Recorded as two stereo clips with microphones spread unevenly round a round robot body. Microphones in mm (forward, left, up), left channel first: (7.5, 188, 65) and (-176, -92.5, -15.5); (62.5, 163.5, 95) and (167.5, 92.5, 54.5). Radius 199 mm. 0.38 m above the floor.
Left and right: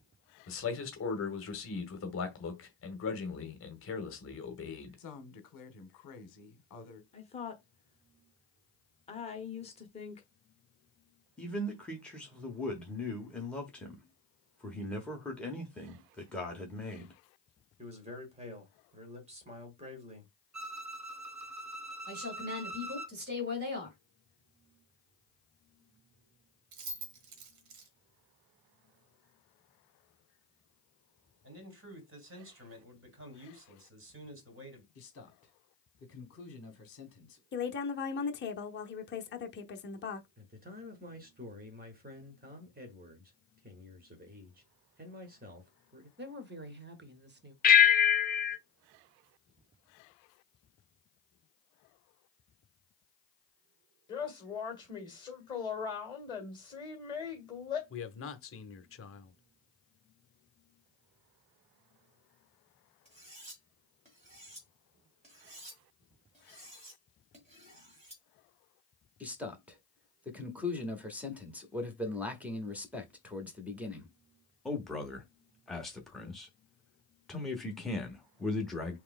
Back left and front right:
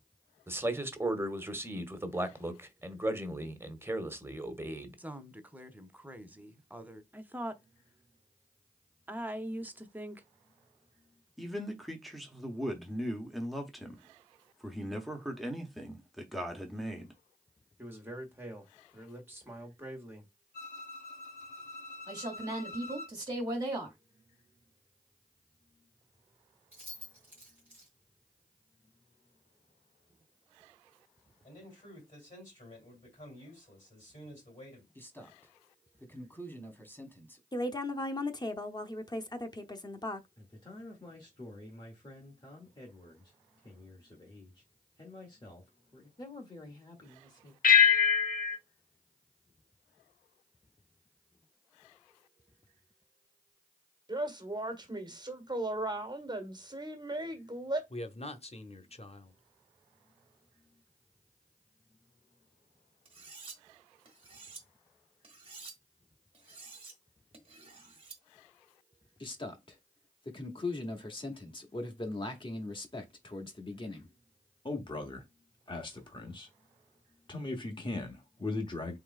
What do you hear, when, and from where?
0.5 s a man speaking: 5° left, 1.2 m
5.0 s a woman speaking: 25° left, 1.1 m
7.1 s a woman speaking: 25° right, 0.8 m
11.4 s a man speaking: 65° right, 0.9 m
17.8 s a man speaking: 75° right, 1.3 m
20.5 s a violin: 165° right, 1.2 m
22.1 s a woman speaking: 75° right, 2 m
26.7 s keys jangling: 100° right, 1.0 m
31.4 s a man speaking: 165° right, 3 m
35.0 s a man speaking: 50° left, 1.4 m
37.5 s a woman speaking: 90° left, 0.8 m
40.4 s a man speaking: 150° right, 1.1 m
46.2 s a woman speaking: 150° right, 1.1 m
47.6 s a bell: 130° left, 0.8 m
54.1 s a woman speaking: 30° right, 1.7 m
57.9 s a man speaking: 105° left, 0.9 m
63.0 s cutlery clinking: 60° right, 1.4 m
69.2 s a man speaking: 175° right, 1.1 m
74.7 s a man speaking: straight behind, 0.8 m